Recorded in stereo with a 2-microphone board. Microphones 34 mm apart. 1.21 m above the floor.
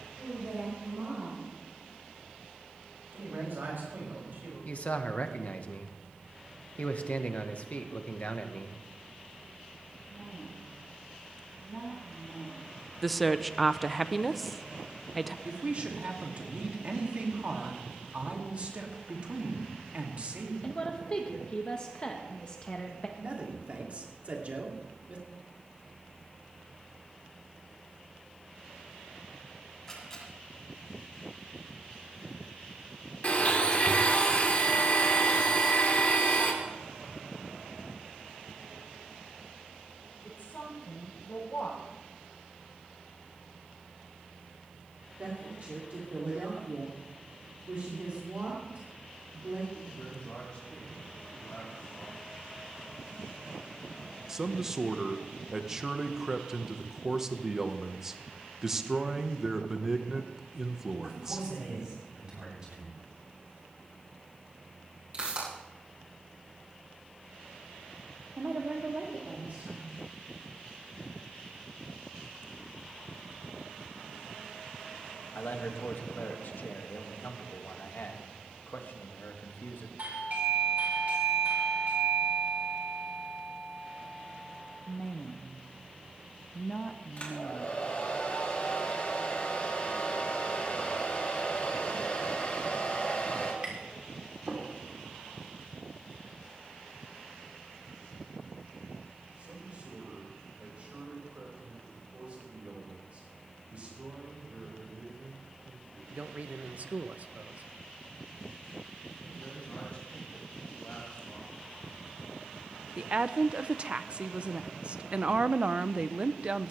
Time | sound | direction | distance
0.2 | a woman speaking | 65° right (ahead or behind) | 4 m
3.1 | a man speaking | 80° right | 6.5 m
4.7 | a man speaking | 45° left (ahead or behind) | 1.3 m
10.1 | a woman speaking | 10° right (ahead or behind) | 7 m
13.0 | a woman speaking | centre (ahead or behind) | 0.7 m
15.4 | a woman speaking | 40° right (ahead or behind) | 2.5 m
20.6 | a woman speaking | 30° left (ahead or behind) | 1.3 m
23.2 | a man speaking | 45° right (ahead or behind) | 2.5 m
29.9 | a camera shutter | 15° left (ahead or behind) | 8.5 m
33.2 | a blender | 45° left (ahead or behind) | 2.5 m
40.2 | a woman speaking | 70° left (ahead or behind) | 7 m
45.2 | a woman speaking | 50° right (ahead or behind) | 2.5 m
49.7 | a man speaking | 30° left (ahead or behind) | 4 m
54.3 | a man speaking | 15° right (ahead or behind) | 1.2 m
61.0 | a man speaking | 25° right (ahead or behind) | 8.5 m
65.1 | a pop | 35° right (ahead or behind) | 8.5 m
68.4 | a woman speaking | 65° right (ahead or behind) | 2.5 m
75.3 | a man speaking | 75° left (ahead or behind) | 1.9 m
80.0 | a doorbell | 55° right (ahead or behind) | 2 m
84.9 | a woman speaking | 20° left (ahead or behind) | 0.7 m
87.2 | a hair dryer | 45° left (ahead or behind) | 3 m
93.6 | tapping | 30° right (ahead or behind) | 3.5 m
99.4 | a man speaking | 45° right (ahead or behind) | 5.5 m
106.1 | a man speaking | 50° right (ahead or behind) | 0.7 m
109.2 | a man speaking | 40° left (ahead or behind) | 6 m
113.0 | a woman speaking | 40° right (ahead or behind) | 0.6 m